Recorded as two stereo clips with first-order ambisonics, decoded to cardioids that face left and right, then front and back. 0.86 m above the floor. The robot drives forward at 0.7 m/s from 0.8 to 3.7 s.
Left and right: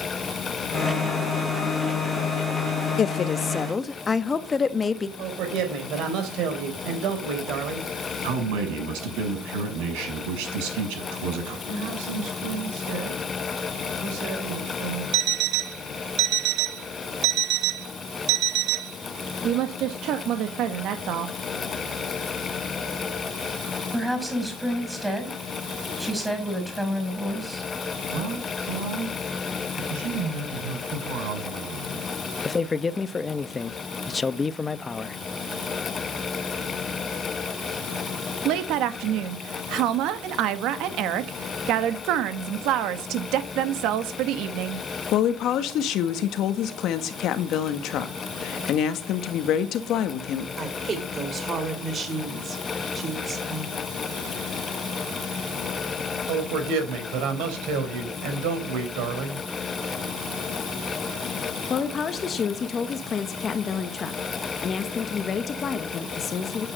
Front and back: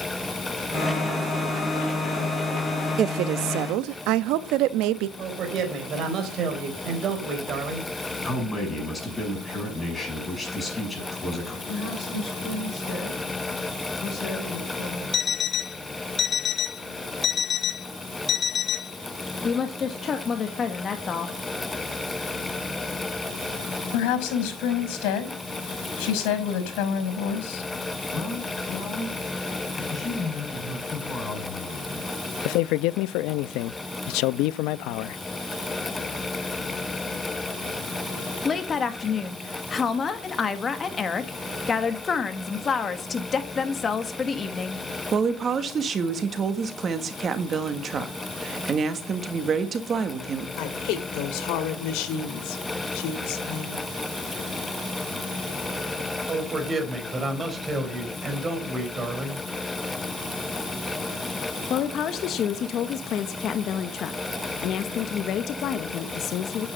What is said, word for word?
If it is settled, I hope that it may be... Oh, forgive me, but I must tell you, and don't weep, darling. How mighty must have been the parent nation of which this Egypt was a... We must just chuck Mother's present, that's all. Perhaps in the spring instead, she said with a tremor in the voice. If they forgive me for anything, it shall be for my power. Late that afternoon, Helma and Ivra and Eric gathered ferns and flowers to deck themselves for the evening. While he polished the shoes, he told his plans to Captain Bill and Truck, and asked them to be ready to fly with him. I hate those horrid machines. Jeez. Oh, forgive me, but I must tell you, and don't weep, darling. While he polished the shoes, he told his plans to Captain Bill and Truck, and asked them to be ready to fly with him as soon as he was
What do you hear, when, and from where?
3.0 s a woman speaking: 140° left, 0.5 m; by 5.1 s 165° left, 0.9 m
5.2 s a man speaking: 130° right, 4 m
8.2 s a man speaking: 85° right, 8 m
11.7 s a woman speaking: 60° right, 6.5 m
15.1 s an alarm clock: 70° right, 0.7 m
19.4 s a woman speaking: 65° right, 1.3 m
23.9 s a woman speaking: 5° right, 5.5 m
28.1 s a man speaking: 75° right, 8.5 m
32.5 s a man speaking: 15° left, 0.6 m
38.5 s a woman speaking: 70° right, 1.4 m
45.1 s a woman speaking: 125° left, 1.5 m
50.6 s a woman speaking: 25° right, 3 m
56.3 s a man speaking: 110° right, 4 m
61.7 s a woman speaking: 35° left, 1.1 m